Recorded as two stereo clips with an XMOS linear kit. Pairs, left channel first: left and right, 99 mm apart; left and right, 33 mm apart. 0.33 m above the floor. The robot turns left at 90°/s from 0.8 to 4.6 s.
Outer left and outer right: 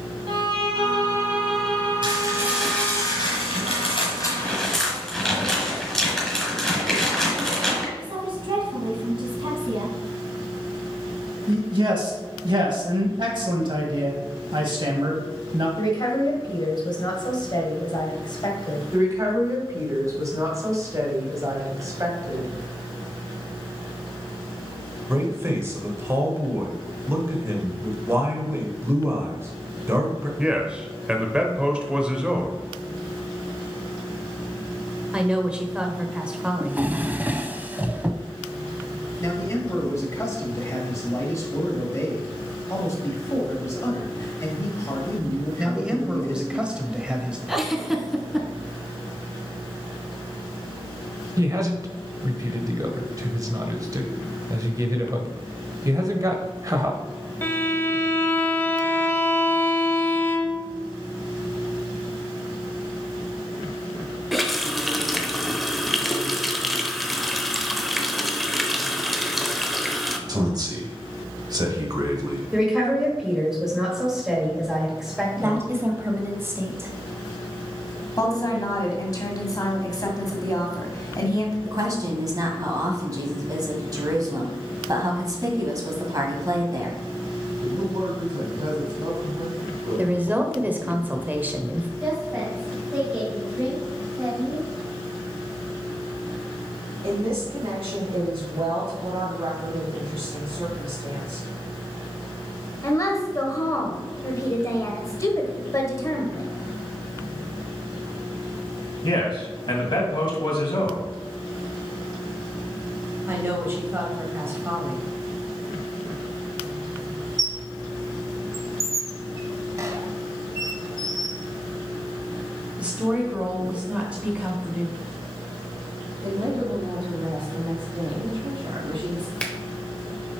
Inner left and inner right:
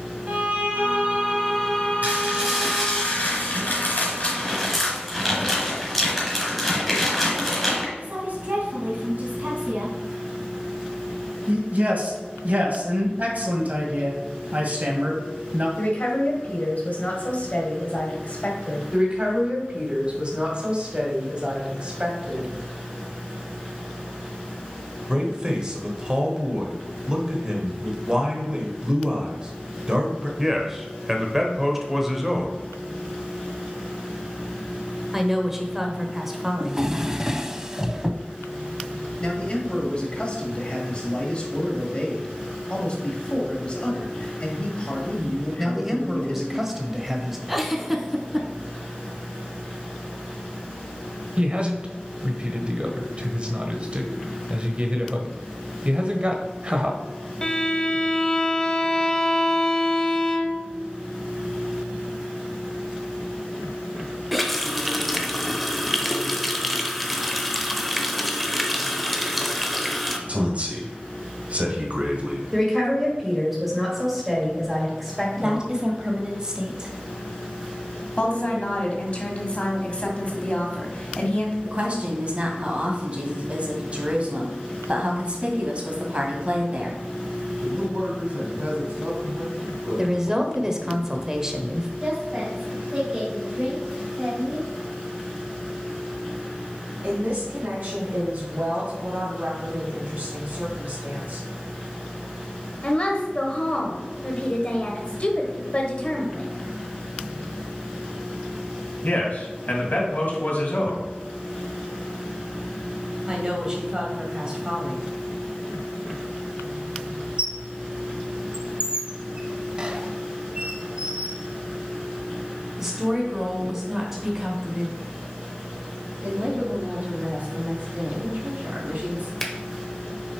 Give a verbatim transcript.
Yes, yes, an excellent idea, I stammered. Not the recovery of Peters was not so steady as I had expected. The recovery of Peters was not so steady as I had expected. The bright face of the tall boy looked at him with wide-awake blue eyes, dark brown. Yes, and the bedpost was his own. I know what she thought of her past folly. Now the emperor was accustomed to have his lightest word obeyed, almost before it was uttered, and he hardly knew. Now the emperor was accustomed to have his. He hasn't, repeated the other to his knotted student as he gave it a hook. He hasn't got, haha. Excellency, said he gravely. The recovery of Peters was not so steady as I had expected. That is our permanent state. Balthasar nodded and turned in silent acceptance of the offer. And he the question is not how often Jesus visited Jerusalem, but how conspicuous was the part he played there. The result of his consultation is just this. They gave me drink, fed. In this connection, it is well to put on record an interesting circumstance. I must go home, repeated Diana, stupidly but determinedly. Yes, and the bedpost was his own. I know what she thought of her past folly. The story girl was not to be comforted. They later went on to rest the next day in the churchyard, where she was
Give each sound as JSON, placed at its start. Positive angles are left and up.
{"t": 0.3, "sound": "a violin", "azimuth_deg": -110, "distance_m": 1.2}
{"t": 2.0, "sound": "dishes clattering", "azimuth_deg": -120, "distance_m": 3.0}
{"t": 8.0, "sound": "a woman speaking", "side_deg": -60, "distance_m": 3.0}
{"t": 11.5, "sound": "a man speaking", "side_deg": -55, "distance_m": 1.7}
{"t": 15.8, "sound": "a woman speaking", "side_deg": 45, "distance_m": 1.7}
{"t": 18.9, "sound": "a woman speaking", "side_deg": -35, "distance_m": 1.9}
{"t": 25.1, "sound": "a man speaking", "side_deg": -25, "distance_m": 1.5}
{"t": 30.4, "sound": "a man speaking", "side_deg": -10, "distance_m": 1.1}
{"t": 35.1, "sound": "a woman speaking", "side_deg": -10, "distance_m": 1.0}
{"t": 36.6, "sound": "a drawer", "side_deg": -20, "distance_m": 0.6}
{"t": 39.2, "sound": "a man speaking", "side_deg": 30, "distance_m": 1.9}
{"t": 45.6, "sound": "a man speaking", "side_deg": -10, "distance_m": 1.2}
{"t": 47.5, "sound": "a giggle", "side_deg": -5, "distance_m": 0.9}
{"t": 51.4, "sound": "a man speaking", "side_deg": -35, "distance_m": 1.2}
{"t": 57.4, "sound": "a violin", "side_deg": 25, "distance_m": 0.7}
{"t": 64.3, "sound": "a running tap", "side_deg": 0, "distance_m": 0.8}
{"t": 70.3, "sound": "a man speaking", "side_deg": -45, "distance_m": 1.7}
{"t": 72.5, "sound": "a woman speaking", "side_deg": -5, "distance_m": 1.6}
{"t": 75.4, "sound": "a woman speaking", "side_deg": -25, "distance_m": 1.5}
{"t": 78.2, "sound": "a woman speaking", "side_deg": 40, "distance_m": 1.9}
{"t": 81.7, "sound": "a woman speaking", "side_deg": -40, "distance_m": 1.8}
{"t": 87.6, "sound": "a man speaking", "side_deg": -50, "distance_m": 2.5}
{"t": 90.0, "sound": "a woman speaking", "side_deg": -20, "distance_m": 0.8}
{"t": 92.0, "sound": "a woman speaking", "side_deg": -20, "distance_m": 2.5}
{"t": 97.0, "sound": "a woman speaking", "side_deg": -60, "distance_m": 2.0}
{"t": 102.8, "sound": "a woman speaking", "side_deg": 35, "distance_m": 1.2}
{"t": 109.0, "sound": "a man speaking", "side_deg": 55, "distance_m": 2.5}
{"t": 113.3, "sound": "a woman speaking", "side_deg": -25, "distance_m": 2.0}
{"t": 117.4, "sound": "a squeak", "side_deg": -30, "distance_m": 0.7}
{"t": 122.8, "sound": "a woman speaking", "side_deg": -15, "distance_m": 1.4}
{"t": 126.2, "sound": "a woman speaking", "side_deg": -60, "distance_m": 3.0}
{"t": 129.4, "sound": "a finger snap", "side_deg": 10, "distance_m": 1.3}